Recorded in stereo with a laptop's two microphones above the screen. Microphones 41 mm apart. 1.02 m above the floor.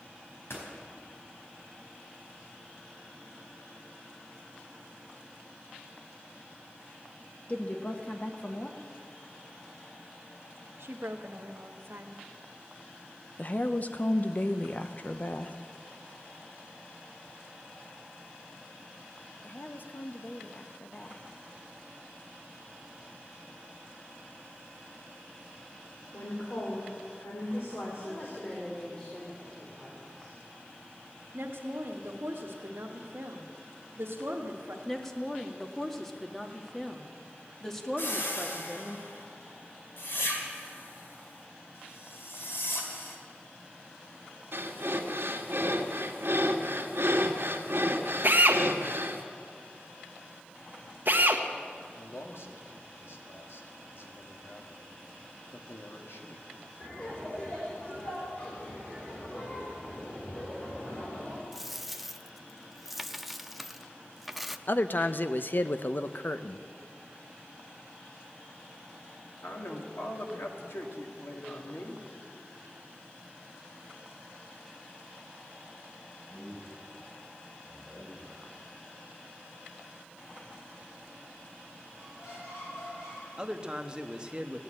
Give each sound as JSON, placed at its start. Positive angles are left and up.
{"t": 0.5, "sound": "a door slam", "side_deg": 70, "distance_m": 5.0}
{"t": 7.5, "sound": "a woman speaking", "side_deg": 35, "distance_m": 1.1}
{"t": 10.8, "sound": "a woman speaking", "side_deg": -70, "distance_m": 1.2}
{"t": 13.4, "sound": "a woman speaking", "side_deg": 40, "distance_m": 0.7}
{"t": 19.4, "sound": "a woman speaking", "side_deg": 50, "distance_m": 1.0}
{"t": 26.1, "sound": "a woman speaking", "side_deg": 75, "distance_m": 2.5}
{"t": 28.0, "sound": "a woman speaking", "side_deg": 20, "distance_m": 4.5}
{"t": 31.3, "sound": "a woman speaking", "side_deg": -75, "distance_m": 1.4}
{"t": 34.9, "sound": "a woman speaking", "side_deg": 5, "distance_m": 1.9}
{"t": 38.0, "sound": "a whoosh", "side_deg": 65, "distance_m": 2.0}
{"t": 44.5, "sound": "breathing", "side_deg": -65, "distance_m": 1.7}
{"t": 48.2, "sound": "a drill", "side_deg": -55, "distance_m": 1.5}
{"t": 52.0, "sound": "a man speaking", "side_deg": 70, "distance_m": 2.0}
{"t": 56.8, "sound": "laughter", "side_deg": 45, "distance_m": 3.0}
{"t": 61.5, "sound": "a dropped coin", "side_deg": -5, "distance_m": 0.6}
{"t": 64.7, "sound": "a man speaking", "side_deg": 50, "distance_m": 0.7}
{"t": 69.4, "sound": "a man speaking", "side_deg": 70, "distance_m": 1.9}
{"t": 76.3, "sound": "a man speaking", "side_deg": 85, "distance_m": 8.5}
{"t": 82.0, "sound": "a squeak", "side_deg": 80, "distance_m": 7.0}
{"t": 83.4, "sound": "a man speaking", "side_deg": -25, "distance_m": 1.2}